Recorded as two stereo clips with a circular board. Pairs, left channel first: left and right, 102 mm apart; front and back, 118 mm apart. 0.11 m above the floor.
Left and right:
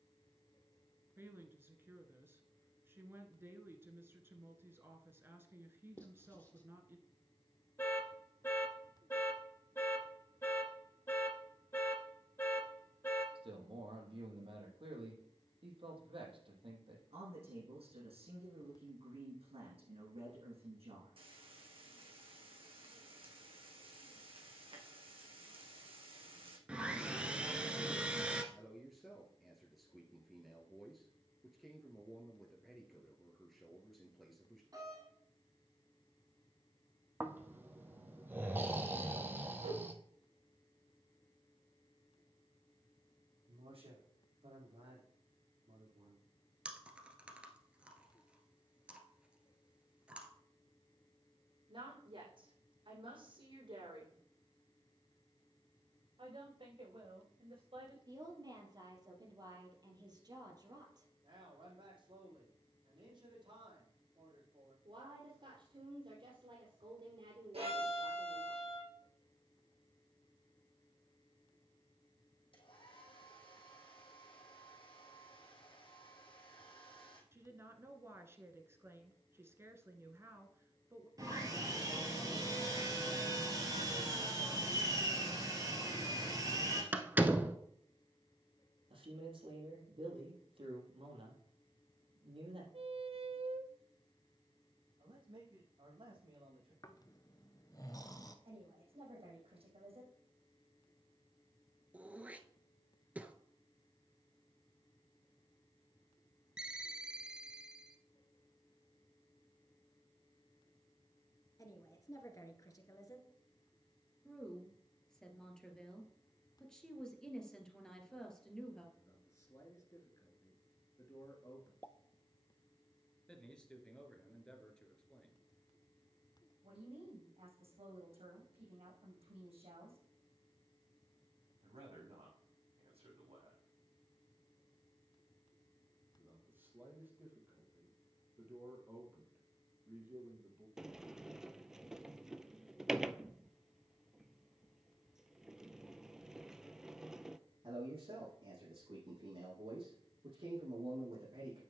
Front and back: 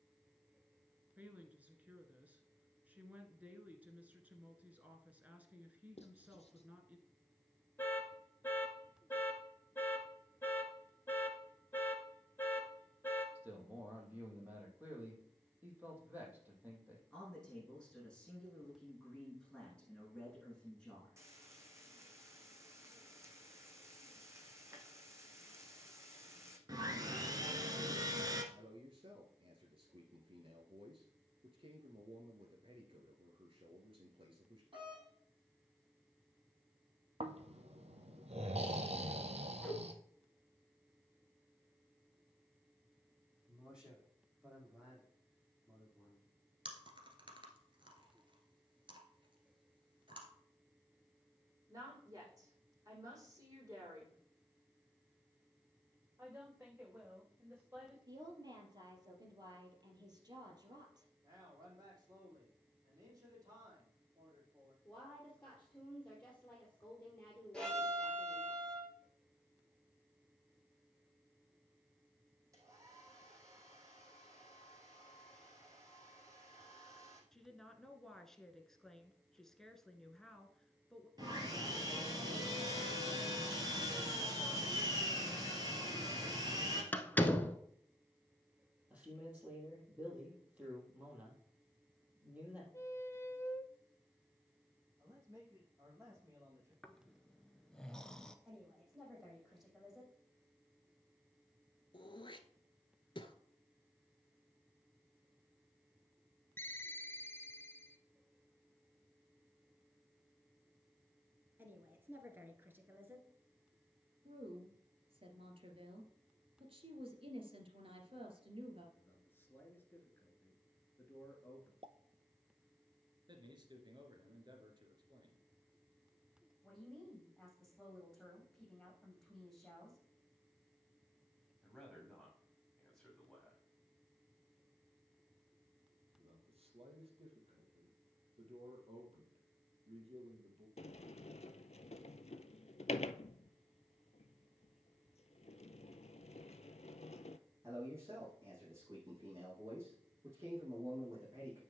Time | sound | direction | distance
1.2 | a woman speaking | 120° right | 1.4 m
6.0 | writing | 20° left | 1.3 m
7.8 | an alarm | 55° left | 1.7 m
13.3 | a man speaking | 105° right | 3.5 m
17.1 | a man speaking | 85° right | 6 m
21.2 | frying | 115° right | 1.5 m
26.7 | sawing | 160° right | 1.3 m
28.5 | a man speaking | straight behind | 1.6 m
34.7 | a doorbell | 135° right | 5 m
37.2 | snoring | 160° right | 1.1 m
39.6 | a whoosh | 85° right | 4.5 m
43.5 | a man speaking | 100° right | 4.5 m
46.6 | chewing | 165° right | 1.5 m
51.7 | a woman speaking | 120° right | 6.5 m
56.2 | a woman speaking | 110° right | 6.5 m
58.1 | a woman speaking | 130° right | 3 m
61.2 | a man speaking | 120° right | 5.5 m
64.8 | a woman speaking | 75° right | 2.5 m
67.5 | a violin | 85° right | 6 m
72.5 | a hair dryer | 120° left | 3 m
77.3 | a woman speaking | 80° right | 1.1 m
81.2 | sawing | 135° right | 3 m
86.9 | a door slam | 50° right | 0.8 m
88.9 | a man speaking | 105° right | 4 m
92.7 | a squeak | 65° right | 0.8 m
95.0 | a man speaking | 115° right | 6 m
96.8 | snoring | 80° left | 0.8 m
98.5 | a woman speaking | 90° right | 5.5 m
101.9 | throat clearing | 20° right | 0.8 m
106.6 | a ringtone | 25° right | 0.8 m
111.6 | a woman speaking | 120° left | 1.8 m
114.2 | a woman speaking | 170° left | 2.0 m
119.0 | a man speaking | 60° left | 1.9 m
121.8 | a pop | 160° left | 0.6 m
123.3 | a man speaking | 165° left | 2 m
126.6 | a woman speaking | 85° right | 5 m
131.6 | a man speaking | 90° right | 5 m
136.1 | a man speaking | 160° right | 3 m
140.8 | a sliding door | 5° right | 0.5 m
147.6 | a man speaking | 115° right | 5.5 m